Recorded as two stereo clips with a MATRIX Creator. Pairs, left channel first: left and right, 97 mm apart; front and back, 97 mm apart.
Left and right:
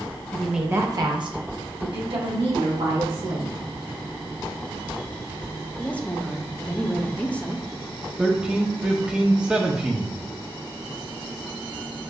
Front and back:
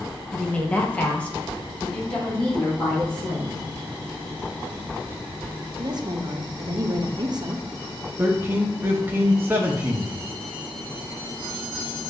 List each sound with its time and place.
0.3 s a woman speaking: 65° left, 0.6 m; by 3.6 s 80° right, 3 m
5.8 s a woman speaking: 160° left, 0.6 m
8.2 s a man speaking: 160° right, 0.6 m